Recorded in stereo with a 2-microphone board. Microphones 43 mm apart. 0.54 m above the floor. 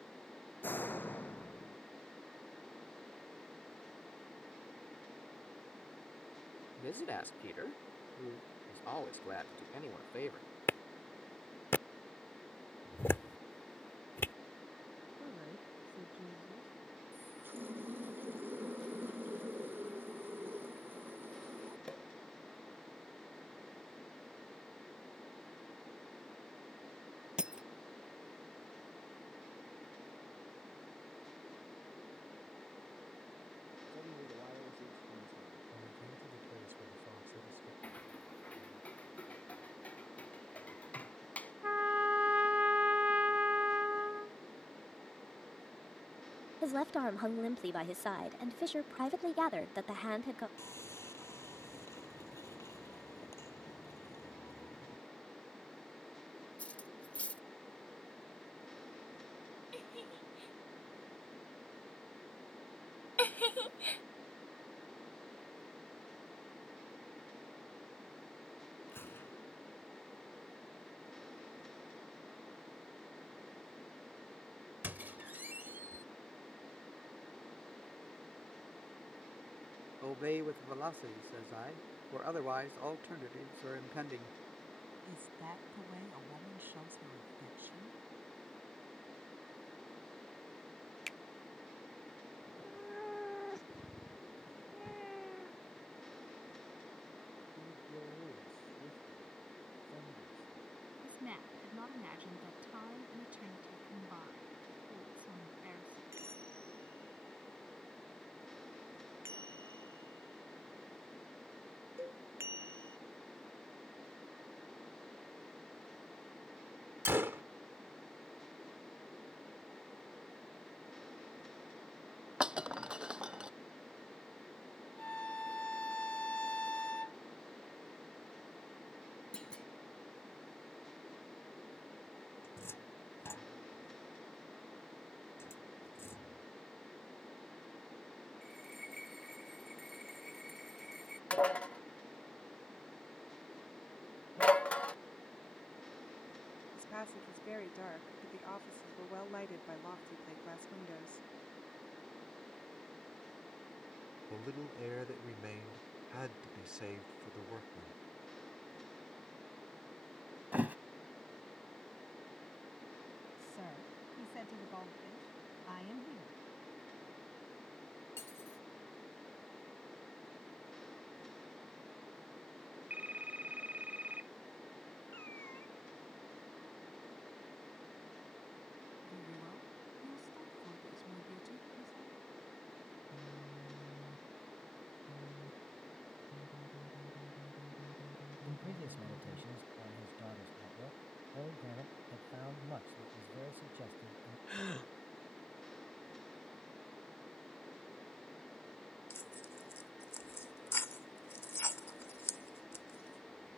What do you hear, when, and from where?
0.6 s a door slam: 45° left (ahead or behind)
6.8 s a man speaking: 45° left (ahead or behind)
10.7 s a clap: 60° left (ahead or behind)
15.2 s a woman speaking: 35° right (ahead or behind)
17.1 s a running tap: 55° right (ahead or behind)
21.9 s a pop: 25° left (ahead or behind)
27.4 s breaking glass: 20° right (ahead or behind)
33.9 s a man speaking: 85° right
35.7 s a man speaking: 60° right (ahead or behind)
37.8 s footsteps: 30° left (ahead or behind)
41.6 s a trumpet: 40° right (ahead or behind)
46.6 s a woman speaking: 5° right (ahead or behind)
50.6 s sawing: 85° left
56.6 s cutlery clinking: 35° left (ahead or behind)
59.7 s a giggle: centre (ahead or behind)
63.2 s a giggle: 40° left (ahead or behind)
68.9 s a gunshot: 60° left (ahead or behind)
74.8 s a squeak: 45° right (ahead or behind)
80.0 s a man speaking: 45° right (ahead or behind)
85.0 s a woman speaking: 50° right (ahead or behind)
91.1 s a finger snap: 10° left (ahead or behind)
92.4 s a cat meowing: centre (ahead or behind)
97.6 s a man speaking: 10° left (ahead or behind)
101.0 s a woman speaking: 30° right (ahead or behind)
106.1 s a chime: 80° right
112.0 s a cowbell: 60° right (ahead or behind)
117.0 s a gunshot: 60° right (ahead or behind)
122.4 s breaking glass: 20° right (ahead or behind)
125.0 s a violin: 35° left (ahead or behind)
129.3 s a clunk: 20° left (ahead or behind)
132.4 s a cupboard door: 65° left (ahead or behind)
138.4 s a bell: 5° right (ahead or behind)
141.3 s dishes clattering: 30° left (ahead or behind)
146.8 s a woman speaking: 30° left (ahead or behind)
154.3 s a man speaking: 20° right (ahead or behind)
160.5 s a thud: 45° right (ahead or behind)
163.4 s a woman speaking: 5° left (ahead or behind)
168.2 s cutlery clinking: 75° left (ahead or behind)
172.9 s a phone ringing: 35° right (ahead or behind)
175.1 s a cat meowing: 55° left (ahead or behind)
179.0 s a woman speaking: centre (ahead or behind)
182.9 s a phone buzzing: 75° left (ahead or behind)
188.4 s a man speaking: 50° right (ahead or behind)
194.5 s a gasp: 15° left (ahead or behind)
199.1 s tearing paper: 65° left (ahead or behind)